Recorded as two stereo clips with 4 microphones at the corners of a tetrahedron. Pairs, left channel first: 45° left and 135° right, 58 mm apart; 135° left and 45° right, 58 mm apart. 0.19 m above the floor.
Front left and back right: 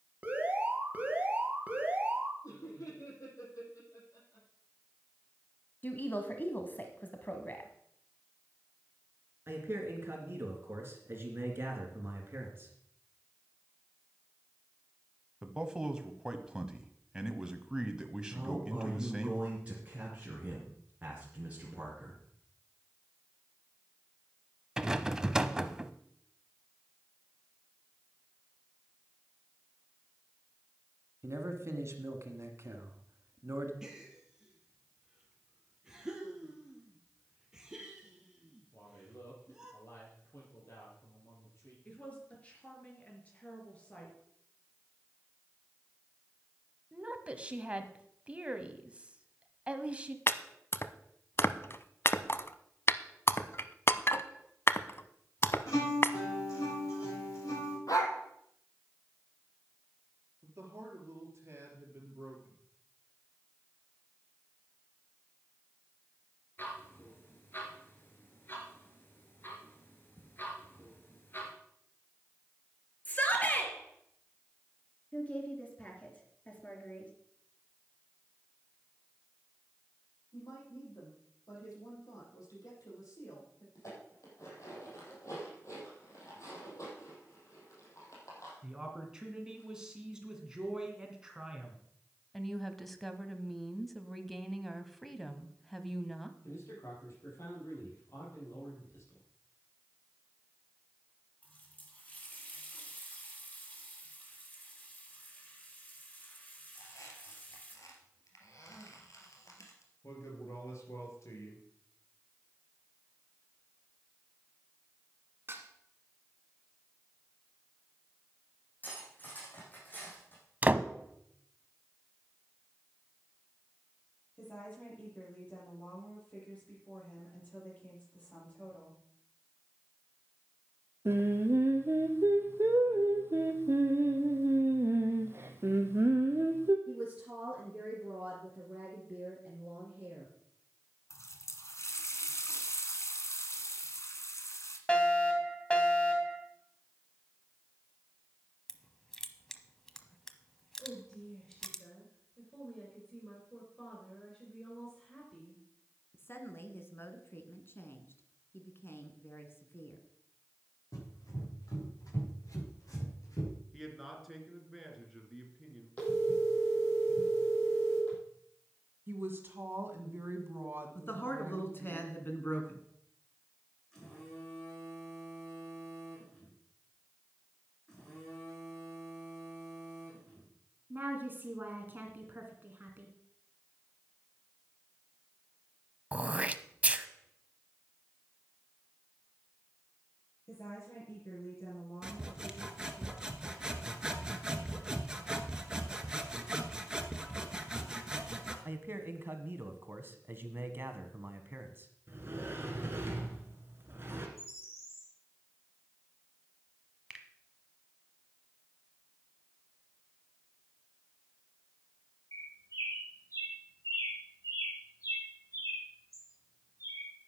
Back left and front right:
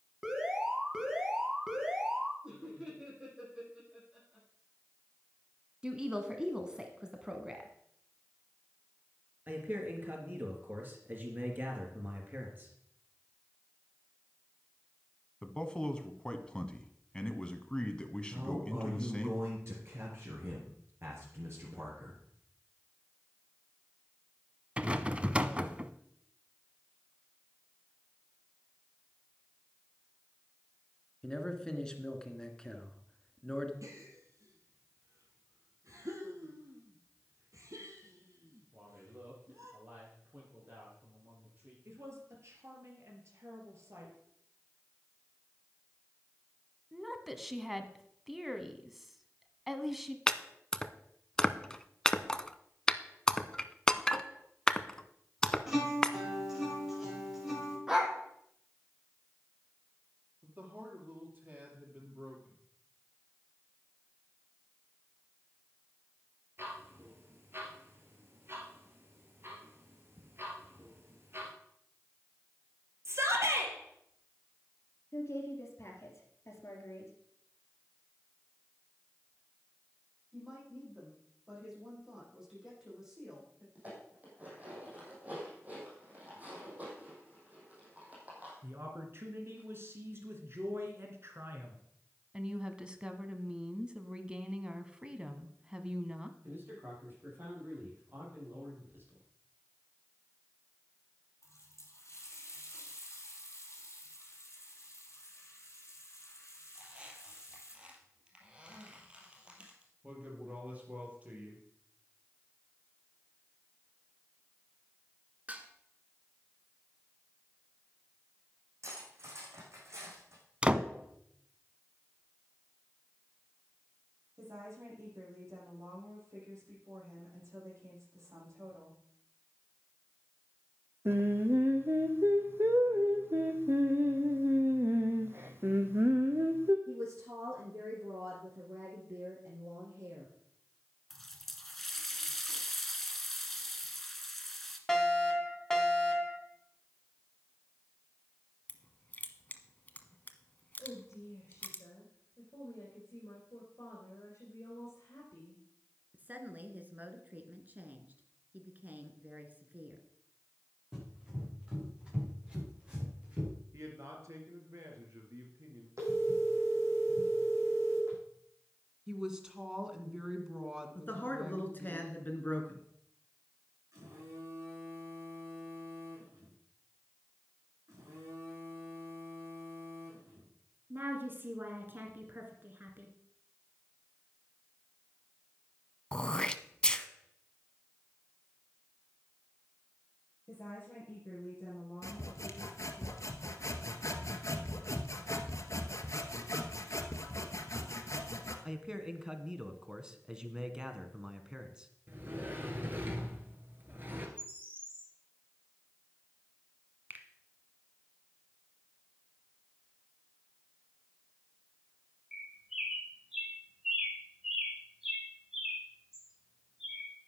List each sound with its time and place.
0.2 s an alarm: 110° right, 2 m
2.4 s laughter: 30° left, 8.5 m
5.8 s a woman speaking: 20° left, 1.2 m
9.5 s a man speaking: 95° right, 3.5 m
15.4 s a man speaking: 175° left, 1.0 m
18.3 s a man speaking: 70° right, 3 m
24.8 s a rattle: 70° right, 0.7 m
31.2 s a man speaking: 150° right, 1.7 m
33.8 s a gasp: 55° right, 2.5 m
38.7 s a man speaking: 5° left, 7 m
41.9 s a woman speaking: 20° right, 4.5 m
46.9 s a woman speaking: 120° right, 1.1 m
50.3 s chopping: 65° left, 0.6 m
55.7 s a guitar: 35° left, 9 m
57.9 s a dog barking: 35° left, 2.5 m
60.4 s a man speaking: 95° right, 4 m
66.6 s ticking: 5° right, 3 m
73.0 s a shout: 15° right, 3.5 m
75.1 s a woman speaking: 105° left, 3.5 m
80.3 s a woman speaking: 35° left, 7.5 m
83.8 s dishes clattering: 15° left, 5 m
88.6 s a man speaking: 60° right, 2.5 m
92.3 s a woman speaking: 40° right, 1.1 m
96.4 s a man speaking: 5° left, 6.5 m
101.4 s a running tap: 105° left, 3.5 m
106.8 s a squeak: 25° left, 3 m
110.0 s a man speaking: 15° left, 4.5 m
115.5 s dishes clattering: 100° right, 1.6 m
118.8 s cutlery clinking: 15° right, 5.5 m
120.6 s a door slam: 95° right, 0.8 m
124.4 s a woman speaking: 20° right, 7 m
131.1 s singing: 90° right, 1.2 m
136.9 s a woman speaking: 65° right, 3 m
141.1 s a running tap: 50° left, 1.3 m
144.9 s a fire alarm: 70° left, 2.5 m
148.7 s crushing: 120° left, 1.0 m
150.8 s a woman speaking: 125° left, 3 m
156.1 s a woman speaking: 5° left, 1.9 m
160.9 s running footsteps: 30° left, 7.5 m; by 163.5 s 25° left, 6.5 m
163.7 s a man speaking: 50° right, 3 m
166.0 s a phone ringing: 15° right, 7 m
169.1 s a woman speaking: 115° right, 2.0 m
170.9 s a man speaking: 85° left, 2.5 m
173.9 s a phone buzzing: 30° right, 5.5 m
180.9 s a woman speaking: 85° right, 1.9 m
186.1 s throat clearing: 170° right, 0.7 m
190.5 s a woman speaking: 75° left, 5 m
192.0 s sawing: 150° left, 1.3 m
198.7 s a man speaking: 110° right, 1.4 m
202.1 s a sliding door: 90° right, 2.0 m
204.4 s a bird: 5° left, 3 m
207.1 s a finger snap: 60° right, 1.3 m
212.3 s a bird: 35° left, 4.5 m